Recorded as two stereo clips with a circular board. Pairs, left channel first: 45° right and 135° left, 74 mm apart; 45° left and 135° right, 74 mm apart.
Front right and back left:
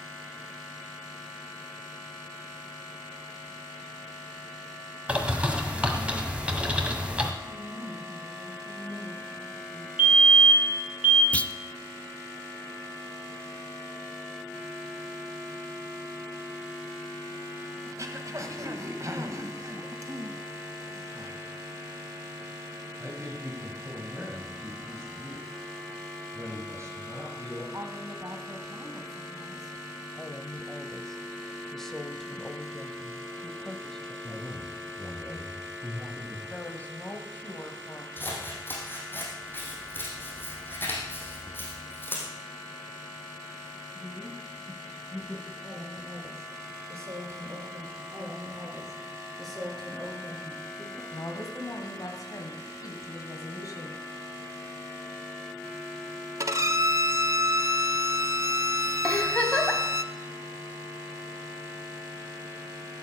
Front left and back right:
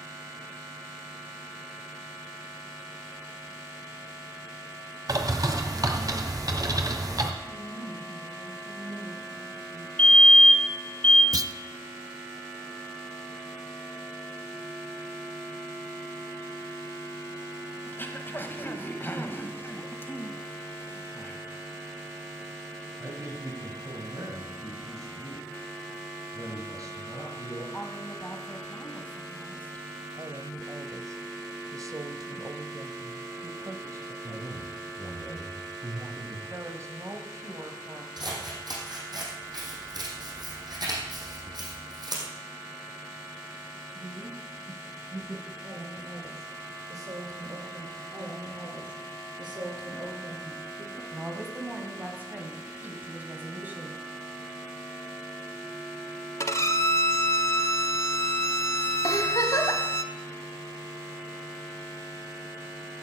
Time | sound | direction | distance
5.1 | a bird | 155° right | 1.7 m
7.4 | a woman speaking | 140° right | 6 m
10.0 | a fire alarm | 95° left | 1.8 m
11.3 | a clunk | 115° right | 0.6 m
17.9 | throat clearing | 100° left | 1.5 m
23.0 | a man speaking | 170° right | 5.5 m
27.7 | a woman speaking | 105° left | 2.5 m
30.1 | a woman speaking | 130° right | 1.3 m
34.2 | a man speaking | 170° right | 6.5 m
36.5 | a woman speaking | 105° right | 1.8 m
38.2 | scissors | 110° right | 3.5 m
44.0 | a woman speaking | 110° right | 3 m
45.6 | a woman speaking | 170° right | 4.5 m
48.1 | a woman speaking | 135° right | 4.5 m
51.1 | a woman speaking | 75° right | 2.5 m
56.4 | a violin | 90° left | 0.7 m
59.0 | a giggle | 25° left | 2.5 m